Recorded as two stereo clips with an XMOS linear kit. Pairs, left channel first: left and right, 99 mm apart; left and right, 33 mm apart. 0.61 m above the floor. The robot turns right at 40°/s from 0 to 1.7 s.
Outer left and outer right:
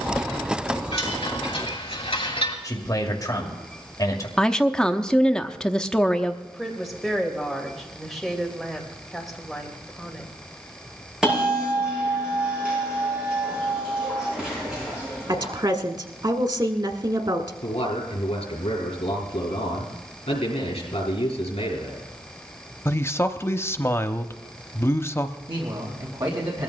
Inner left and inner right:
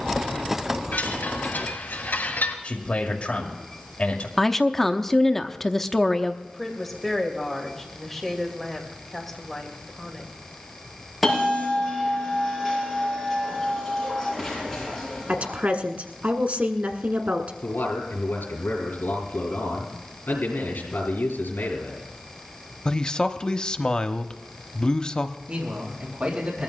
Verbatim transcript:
She played her trump, and it took... I shall come soon enough to the story of... The print was very large, and a shaded lamp cast a light upon it. At present, I will say nothing about... The water from the western rivers long flowed on, undiminished by the uses made of it. But he softly smiled, blew soft... Meanwhile, and quite independent...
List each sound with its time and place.
0.9 s a chime: 90° left, 5 m; by 2.5 s 120° left, 5 m
2.6 s a man speaking: 35° left (ahead or behind), 2.5 m
4.4 s a woman speaking: 5° left (ahead or behind), 0.7 m
6.4 s a woman speaking: centre (ahead or behind), 2.5 m
11.2 s a bell: 5° right (ahead or behind), 9.5 m
15.3 s a woman speaking: 45° right (ahead or behind), 1.4 m
17.6 s a man speaking: 75° left (ahead or behind), 4.5 m
22.9 s a man speaking: 25° left (ahead or behind), 0.7 m
25.5 s a man speaking: 55° right (ahead or behind), 4 m